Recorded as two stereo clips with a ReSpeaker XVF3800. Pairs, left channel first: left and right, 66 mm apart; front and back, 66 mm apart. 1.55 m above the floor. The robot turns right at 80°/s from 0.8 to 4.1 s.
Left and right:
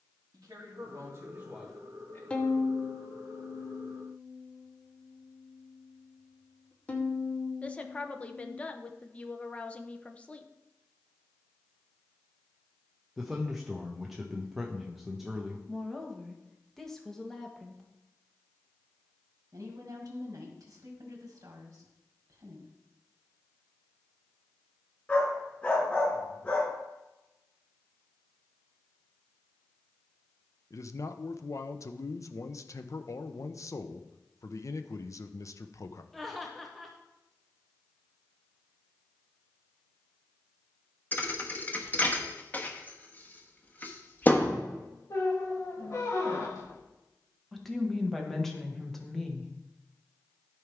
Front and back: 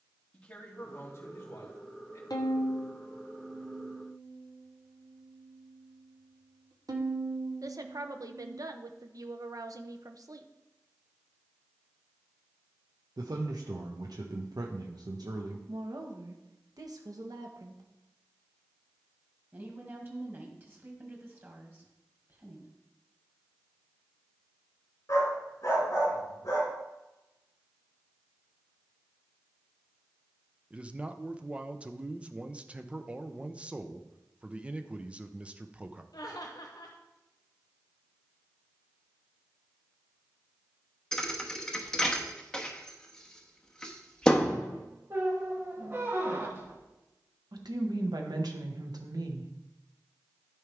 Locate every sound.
0.3 s a man speaking: 70° right, 2.5 m; by 2.2 s 40° left, 2.5 m
2.3 s a violin: 15° left, 1.0 m; by 8.6 s 160° left, 1.0 m
7.6 s a woman speaking: 160° left, 0.7 m
13.2 s a man speaking: 175° right, 0.8 m
15.7 s a woman speaking: 175° left, 1.3 m
19.5 s a woman speaking: 120° right, 2 m
25.1 s a dog barking: 30° left, 3 m
30.7 s a man speaking: 110° left, 0.6 m
36.1 s laughter: 5° left, 1.0 m
41.1 s a thud: 65° left, 0.9 m
45.1 s a squeak: 130° left, 1.6 m
47.5 s a woman speaking: straight behind, 1.4 m